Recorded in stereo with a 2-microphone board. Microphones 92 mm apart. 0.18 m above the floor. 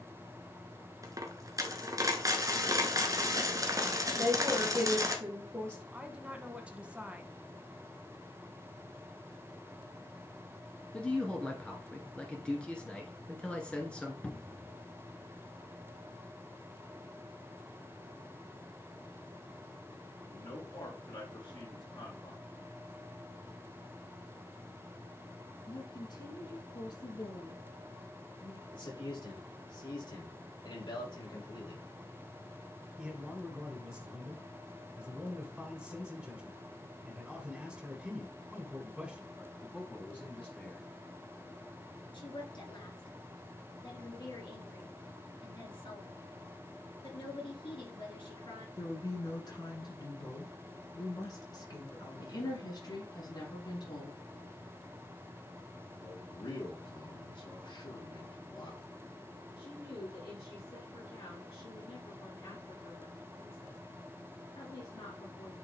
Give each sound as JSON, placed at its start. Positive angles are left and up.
{"t": 1.0, "sound": "a dropped coin", "side_deg": -40, "distance_m": 1.1}
{"t": 4.2, "sound": "a woman speaking", "side_deg": -30, "distance_m": 3.0}
{"t": 5.9, "sound": "a woman speaking", "side_deg": -15, "distance_m": 1.2}
{"t": 10.9, "sound": "a man speaking", "side_deg": 10, "distance_m": 2.0}
{"t": 14.2, "sound": "a cupboard door", "side_deg": 15, "distance_m": 0.7}
{"t": 20.3, "sound": "a man speaking", "side_deg": 55, "distance_m": 2.5}
{"t": 25.7, "sound": "a woman speaking", "side_deg": 55, "distance_m": 5.0}
{"t": 28.7, "sound": "a man speaking", "side_deg": 60, "distance_m": 4.5}
{"t": 33.0, "sound": "a man speaking", "side_deg": -5, "distance_m": 1.6}
{"t": 39.4, "sound": "a man speaking", "side_deg": 15, "distance_m": 1.1}
{"t": 42.1, "sound": "a woman speaking", "side_deg": 60, "distance_m": 2.5}
{"t": 48.8, "sound": "a woman speaking", "side_deg": 45, "distance_m": 2.0}
{"t": 52.2, "sound": "a woman speaking", "side_deg": 55, "distance_m": 4.0}
{"t": 56.0, "sound": "a man speaking", "side_deg": 65, "distance_m": 4.0}
{"t": 59.6, "sound": "a woman speaking", "side_deg": 75, "distance_m": 5.5}